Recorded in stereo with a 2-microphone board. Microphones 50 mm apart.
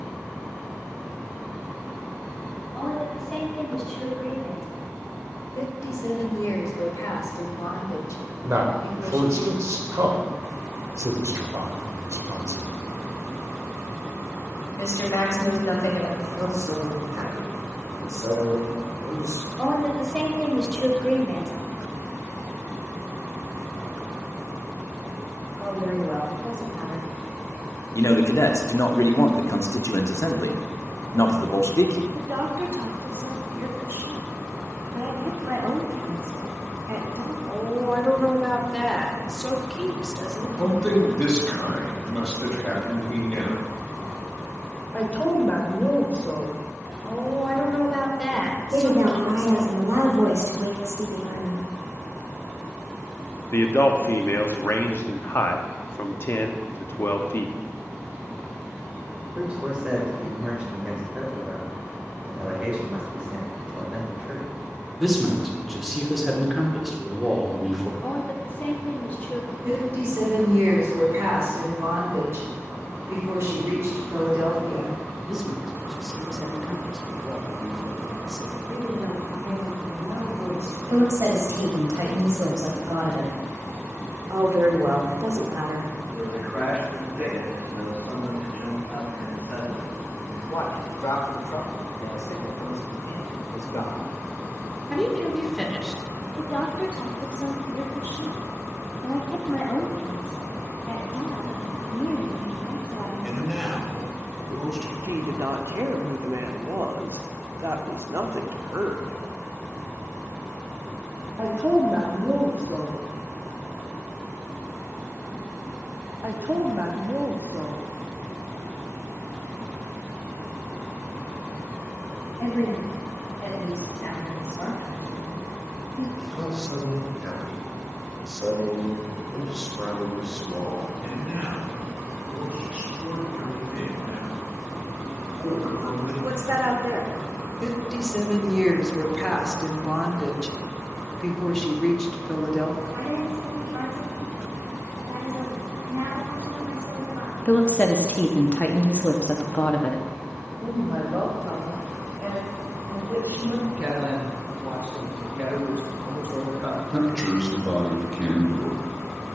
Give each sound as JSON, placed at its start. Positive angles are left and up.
{"t": 2.7, "sound": "a woman speaking", "side_deg": 0, "distance_m": 2.5}
{"t": 5.5, "sound": "a woman speaking", "side_deg": 85, "distance_m": 1.2}
{"t": 8.4, "sound": "a man speaking", "side_deg": -65, "distance_m": 1.0}
{"t": 14.8, "sound": "a woman speaking", "side_deg": 65, "distance_m": 1.2}
{"t": 16.2, "sound": "a man speaking", "side_deg": -75, "distance_m": 1.3}
{"t": 19.6, "sound": "a woman speaking", "side_deg": 10, "distance_m": 1.4}
{"t": 25.6, "sound": "a woman speaking", "side_deg": -15, "distance_m": 1.2}
{"t": 27.9, "sound": "a man speaking", "side_deg": 65, "distance_m": 0.6}
{"t": 32.1, "sound": "a woman speaking", "side_deg": -50, "distance_m": 1.0}
{"t": 37.5, "sound": "a woman speaking", "side_deg": -5, "distance_m": 0.8}
{"t": 40.6, "sound": "a man speaking", "side_deg": 15, "distance_m": 2.0}
{"t": 44.9, "sound": "a woman speaking", "side_deg": 25, "distance_m": 1.1}
{"t": 47.0, "sound": "a woman speaking", "side_deg": 0, "distance_m": 1.2}
{"t": 48.7, "sound": "a woman speaking", "side_deg": -65, "distance_m": 1.3}
{"t": 53.5, "sound": "a man speaking", "side_deg": 45, "distance_m": 0.5}
{"t": 59.4, "sound": "a man speaking", "side_deg": -25, "distance_m": 1.7}
{"t": 65.0, "sound": "a man speaking", "side_deg": -5, "distance_m": 1.2}
{"t": 68.0, "sound": "a woman speaking", "side_deg": 30, "distance_m": 0.6}
{"t": 69.6, "sound": "a woman speaking", "side_deg": -60, "distance_m": 2.5}
{"t": 75.3, "sound": "a man speaking", "side_deg": -5, "distance_m": 1.1}
{"t": 78.7, "sound": "a woman speaking", "side_deg": -75, "distance_m": 3.0}
{"t": 80.9, "sound": "a woman speaking", "side_deg": -80, "distance_m": 1.8}
{"t": 84.3, "sound": "a woman speaking", "side_deg": -60, "distance_m": 0.7}
{"t": 86.1, "sound": "a man speaking", "side_deg": -30, "distance_m": 3.0}
{"t": 90.5, "sound": "a man speaking", "side_deg": 80, "distance_m": 1.2}
{"t": 94.9, "sound": "a woman speaking", "side_deg": 5, "distance_m": 1.0}
{"t": 96.4, "sound": "a woman speaking", "side_deg": 30, "distance_m": 0.6}
{"t": 103.2, "sound": "a man speaking", "side_deg": -10, "distance_m": 1.5}
{"t": 105.0, "sound": "a woman speaking", "side_deg": -50, "distance_m": 0.6}
{"t": 111.4, "sound": "a woman speaking", "side_deg": -35, "distance_m": 0.7}
{"t": 116.2, "sound": "a woman speaking", "side_deg": -45, "distance_m": 0.7}
{"t": 122.4, "sound": "a woman speaking", "side_deg": 45, "distance_m": 2.0}
{"t": 126.2, "sound": "a man speaking", "side_deg": 0, "distance_m": 1.5}
{"t": 131.0, "sound": "a man speaking", "side_deg": -25, "distance_m": 2.0}
{"t": 136.2, "sound": "a woman speaking", "side_deg": -50, "distance_m": 0.9}
{"t": 137.6, "sound": "a woman speaking", "side_deg": 10, "distance_m": 1.0}
{"t": 142.9, "sound": "a woman speaking", "side_deg": -55, "distance_m": 2.5}
{"t": 147.4, "sound": "a woman speaking", "side_deg": 30, "distance_m": 0.6}
{"t": 150.6, "sound": "a woman speaking", "side_deg": -35, "distance_m": 1.9}
{"t": 153.7, "sound": "a man speaking", "side_deg": -30, "distance_m": 0.8}
{"t": 156.9, "sound": "a man speaking", "side_deg": -10, "distance_m": 1.1}